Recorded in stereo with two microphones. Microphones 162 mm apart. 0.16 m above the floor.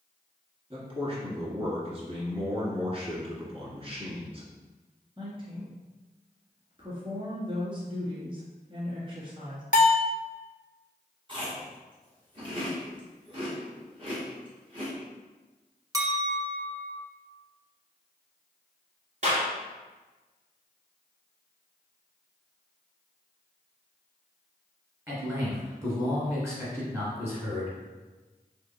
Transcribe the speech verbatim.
That portion of the work is being more and more shifted upon machines. Perform those duties and exercise. At length, the long-expected knock was heard.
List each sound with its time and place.
0.7 s a man speaking: 35° right (ahead or behind), 1.7 m
5.2 s a woman speaking: 30° right (ahead or behind), 2.0 m
9.7 s a bell: 60° left (ahead or behind), 0.6 m
11.3 s chewing: 30° right (ahead or behind), 2.0 m
15.9 s a clink: 20° right (ahead or behind), 0.8 m
19.2 s a clap: 45° right (ahead or behind), 1.6 m
25.1 s a man speaking: 15° right (ahead or behind), 1.7 m